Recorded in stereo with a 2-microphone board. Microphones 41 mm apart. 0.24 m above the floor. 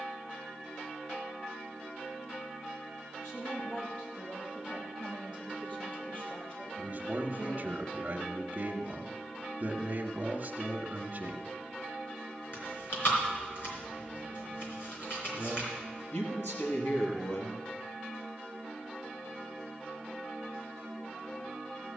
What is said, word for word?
She hadn't liked the way he kept coming into the kitchen to distract her. It was one feature of the item we game on that may well stand unchanged. Well, you can stay here, boy.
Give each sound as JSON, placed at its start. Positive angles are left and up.
{"t": 3.2, "sound": "a woman speaking", "side_deg": 65, "distance_m": 6.0}
{"t": 6.8, "sound": "a man speaking", "side_deg": -35, "distance_m": 1.2}
{"t": 12.5, "sound": "chewing", "side_deg": 60, "distance_m": 4.0}
{"t": 15.4, "sound": "a man speaking", "side_deg": 70, "distance_m": 3.5}